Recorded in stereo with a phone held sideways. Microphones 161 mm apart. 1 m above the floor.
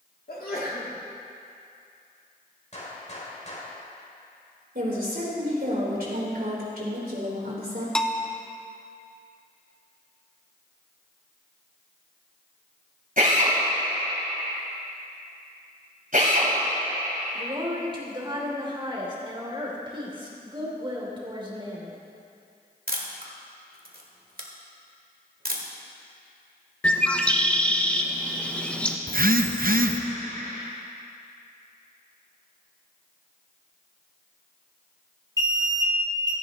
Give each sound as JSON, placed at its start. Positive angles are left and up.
{"t": 0.3, "sound": "a sneeze", "side_deg": 70, "distance_m": 2.5}
{"t": 2.7, "sound": "a gunshot", "side_deg": 45, "distance_m": 2.5}
{"t": 4.8, "sound": "a woman speaking", "side_deg": -75, "distance_m": 3.5}
{"t": 8.0, "sound": "a bell", "side_deg": 5, "distance_m": 0.7}
{"t": 13.2, "sound": "a drill", "side_deg": -60, "distance_m": 5.5}
{"t": 17.3, "sound": "a woman speaking", "side_deg": -35, "distance_m": 3.0}
{"t": 22.9, "sound": "a camera shutter", "side_deg": -70, "distance_m": 1.6}
{"t": 26.8, "sound": "a bird", "side_deg": 5, "distance_m": 0.7}
{"t": 29.1, "sound": "a phone buzzing", "side_deg": -65, "distance_m": 0.7}
{"t": 35.4, "sound": "an alarm", "side_deg": 25, "distance_m": 1.6}